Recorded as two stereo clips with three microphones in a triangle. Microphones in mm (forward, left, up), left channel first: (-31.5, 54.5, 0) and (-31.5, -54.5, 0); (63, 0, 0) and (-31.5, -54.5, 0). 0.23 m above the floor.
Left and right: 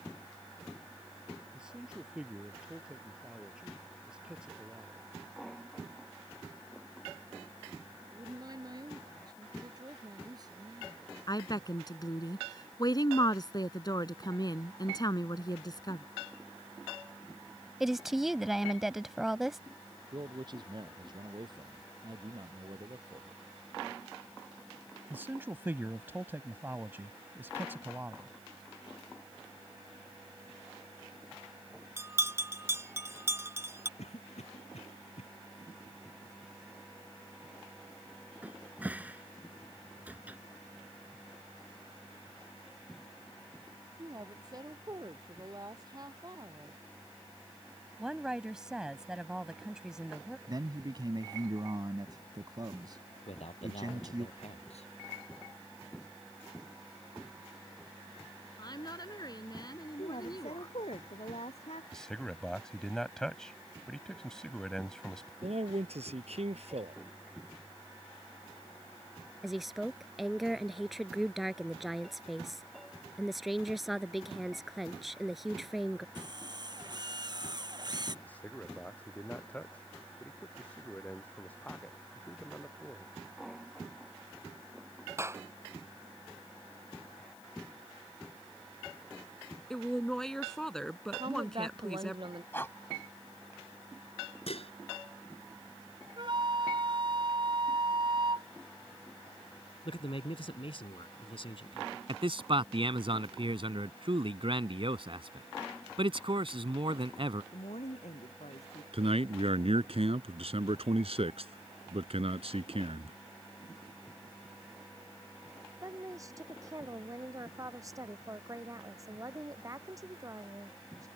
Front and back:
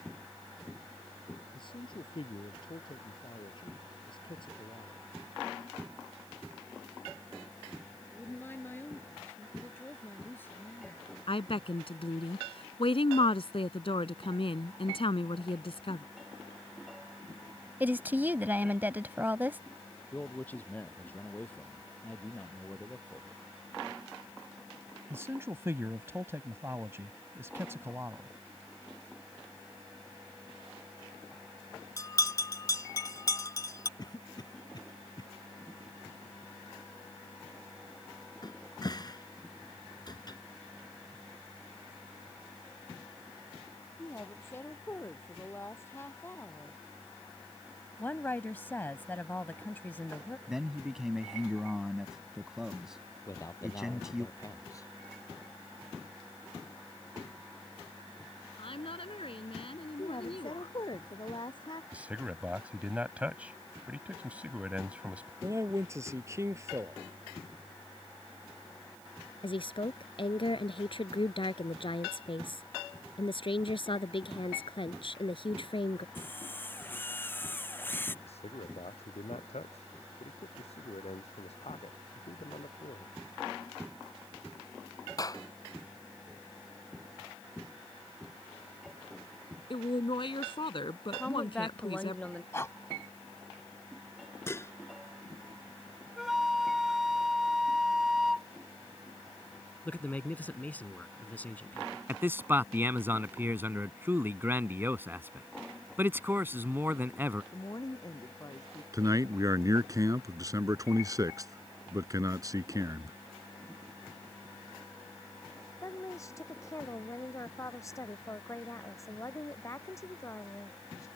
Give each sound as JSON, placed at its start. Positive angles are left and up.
{"t": 1.5, "sound": "a man speaking", "azimuth_deg": -10}
{"t": 8.1, "sound": "a woman speaking", "azimuth_deg": -40}
{"t": 11.3, "sound": "a woman speaking", "azimuth_deg": 45}
{"t": 17.8, "sound": "a woman speaking", "azimuth_deg": -170}
{"t": 20.1, "sound": "a man speaking", "azimuth_deg": -45}
{"t": 25.1, "sound": "a man speaking", "azimuth_deg": -130}
{"t": 32.0, "sound": "a bell", "azimuth_deg": -25}
{"t": 34.0, "sound": "a cough", "azimuth_deg": 80}
{"t": 38.4, "sound": "a cupboard door", "azimuth_deg": -15}
{"t": 44.0, "sound": "a woman speaking", "azimuth_deg": -35}
{"t": 48.0, "sound": "a woman speaking", "azimuth_deg": -15}
{"t": 50.5, "sound": "a man speaking", "azimuth_deg": -65}
{"t": 53.3, "sound": "a man speaking", "azimuth_deg": 90}
{"t": 58.6, "sound": "a woman speaking", "azimuth_deg": 45}
{"t": 60.0, "sound": "a woman speaking", "azimuth_deg": 75}
{"t": 61.9, "sound": "a man speaking", "azimuth_deg": 165}
{"t": 65.4, "sound": "a man speaking", "azimuth_deg": -85}
{"t": 69.4, "sound": "a woman speaking", "azimuth_deg": 0}
{"t": 76.2, "sound": "a drill", "azimuth_deg": -40}
{"t": 78.2, "sound": "a man speaking", "azimuth_deg": 15}
{"t": 85.2, "sound": "a clap", "azimuth_deg": -25}
{"t": 89.7, "sound": "a woman speaking", "azimuth_deg": 5}
{"t": 91.2, "sound": "a woman speaking", "azimuth_deg": -50}
{"t": 92.5, "sound": "breathing", "azimuth_deg": 55}
{"t": 94.5, "sound": "dishes clattering", "azimuth_deg": 95}
{"t": 96.2, "sound": "a flute", "azimuth_deg": -65}
{"t": 99.8, "sound": "a man speaking", "azimuth_deg": 105}
{"t": 102.1, "sound": "a man speaking", "azimuth_deg": -85}
{"t": 107.5, "sound": "a woman speaking", "azimuth_deg": 85}
{"t": 108.9, "sound": "a man speaking", "azimuth_deg": -95}
{"t": 115.8, "sound": "a woman speaking", "azimuth_deg": -30}